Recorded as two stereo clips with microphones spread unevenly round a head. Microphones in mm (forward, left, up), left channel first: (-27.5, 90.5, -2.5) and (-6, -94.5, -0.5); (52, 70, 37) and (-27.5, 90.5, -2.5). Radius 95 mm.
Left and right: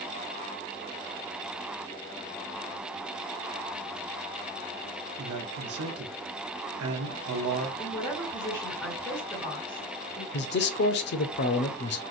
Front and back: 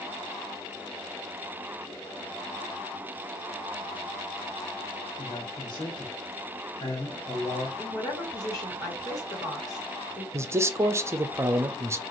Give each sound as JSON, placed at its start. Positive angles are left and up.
{"t": 5.2, "sound": "a man speaking", "azimuth_deg": -75, "distance_m": 0.7}
{"t": 7.8, "sound": "a woman speaking", "azimuth_deg": 25, "distance_m": 1.4}
{"t": 10.3, "sound": "a man speaking", "azimuth_deg": 125, "distance_m": 0.6}